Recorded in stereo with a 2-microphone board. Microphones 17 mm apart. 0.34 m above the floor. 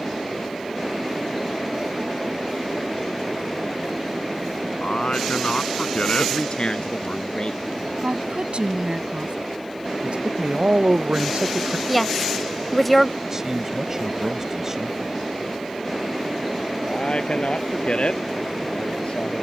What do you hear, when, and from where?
4.8 s a man speaking: 65° left (ahead or behind)
6.2 s a man speaking: 55° left (ahead or behind)
8.0 s a woman speaking: 70° right (ahead or behind)
10.0 s a man speaking: 80° right
11.9 s a woman speaking: 5° left (ahead or behind)
13.2 s a man speaking: 25° right (ahead or behind)
16.9 s a man speaking: 65° left (ahead or behind)